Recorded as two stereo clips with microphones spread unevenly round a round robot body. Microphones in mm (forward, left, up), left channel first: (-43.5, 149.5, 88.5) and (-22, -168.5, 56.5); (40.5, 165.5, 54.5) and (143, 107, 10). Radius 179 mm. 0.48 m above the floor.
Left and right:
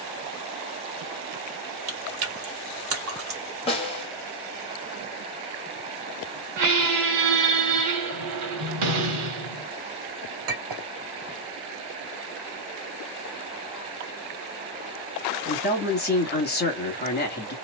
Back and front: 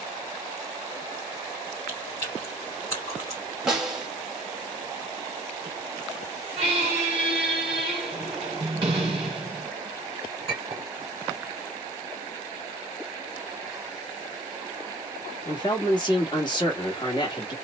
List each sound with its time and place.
1.9 s chewing: 130° right, 1.5 m
3.7 s a snare drum: 25° left, 1.3 m
6.6 s a squeak: 65° right, 1.0 m
10.5 s a clink: 90° right, 1.4 m
15.4 s a man speaking: 95° left, 1.4 m